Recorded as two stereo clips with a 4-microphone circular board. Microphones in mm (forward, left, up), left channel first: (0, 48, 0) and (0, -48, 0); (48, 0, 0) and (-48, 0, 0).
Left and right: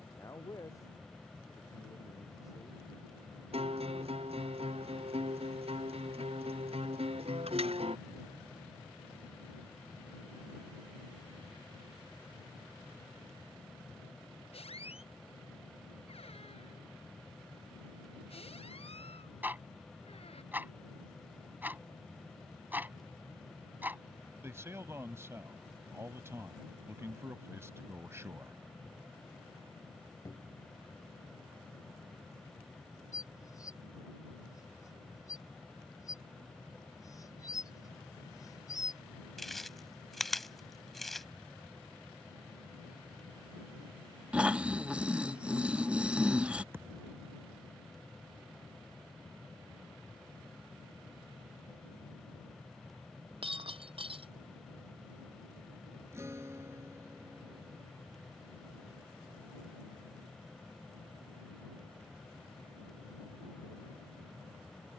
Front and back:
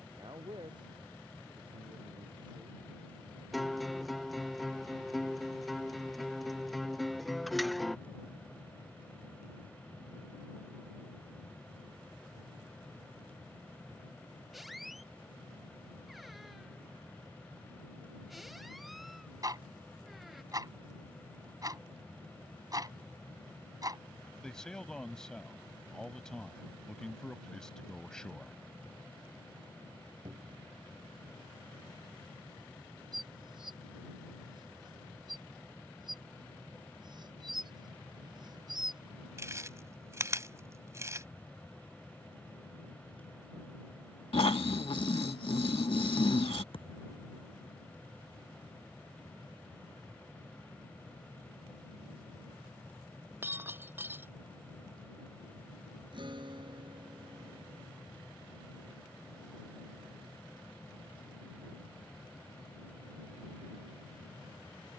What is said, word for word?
Now with They sailed on south all the time, looking for a place to go ashore.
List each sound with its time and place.
0.1 s a man speaking: 145° left
3.5 s a guitar: 90° right
14.5 s a squeak: 90° left
19.4 s ticking: 155° right
24.4 s a man speaking: 75° right
30.2 s a cupboard door: 145° left
33.1 s dishes clattering: 145° left
39.4 s chewing: 175° left
44.3 s snoring: 15° right
46.7 s a thud: 25° right
53.4 s breaking glass: 110° right
56.1 s a guitar: 150° right